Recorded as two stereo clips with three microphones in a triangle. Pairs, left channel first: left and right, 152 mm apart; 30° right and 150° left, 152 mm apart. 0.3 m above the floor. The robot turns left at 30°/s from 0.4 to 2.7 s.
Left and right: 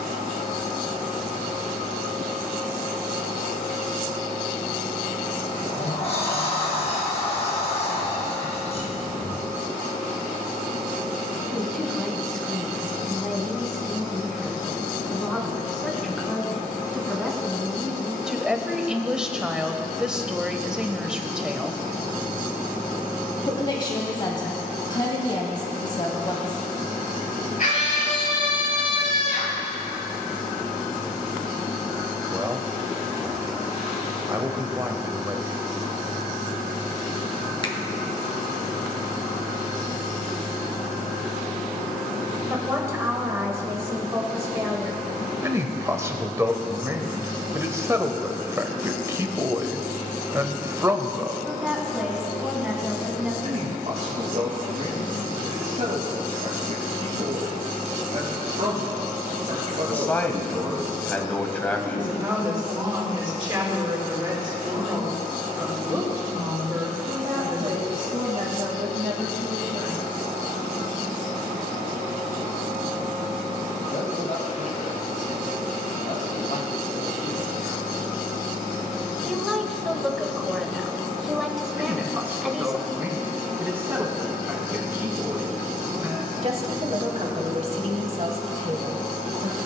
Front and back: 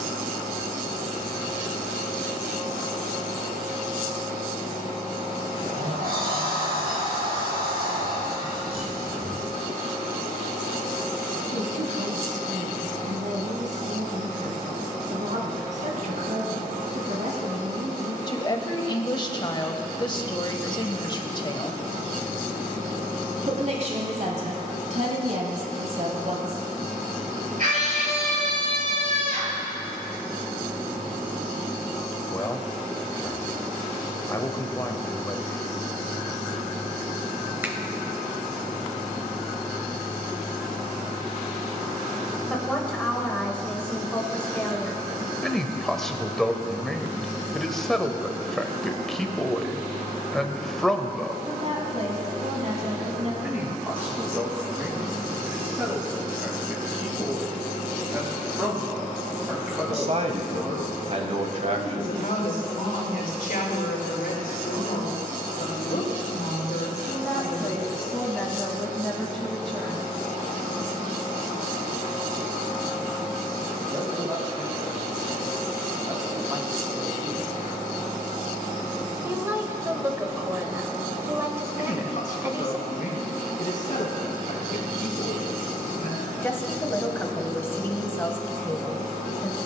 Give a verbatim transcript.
To every English child, this story is a nursery tale. Put the mixture in the centre. Turn in the ends and serve at once. Well, I will comply with your wish. But what to our eyes may seem hopeless failure. Any possible doubt remains. It is settled by the fact that keep away, and from the... Without place, Ornetto has no... Any possible doubt remains. It is settled by the fact that keep away, and from the... By the door, had Lord Trafford. It's about as long as Chapter and the Red's funeral. A little longer. Without place, Ornetto was never to return. That will not be fair. That's the life of the human. He liked the look of Coronel. He liked his family. And he said, it is settled that I get keep away. Just as the little company were seating themselves at the table,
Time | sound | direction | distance
5.5 | a sliding door | 140° left | 3 m
11.5 | a woman speaking | 175° left | 2.5 m
18.3 | a woman speaking | 10° right | 1.0 m
23.5 | a woman speaking | 140° left | 1.4 m
27.6 | a scream | 120° left | 4 m
32.3 | a man speaking | 55° right | 1.0 m
37.6 | a finger snap | 85° left | 1.2 m
42.5 | a woman speaking | 90° right | 1.5 m
45.4 | a man speaking | 115° right | 0.9 m
51.5 | a woman speaking | 175° right | 3 m
53.4 | a man speaking | 135° right | 4.5 m
59.9 | a man speaking | 165° left | 1.4 m
61.8 | a woman speaking | 10° right | 4.5 m
67.1 | a woman speaking | 115° right | 2.5 m
73.8 | a man speaking | 90° left | 2.5 m
79.2 | a woman speaking | 175° right | 1.1 m
81.8 | a man speaking | 15° right | 2.5 m
86.4 | a woman speaking | 100° right | 1.6 m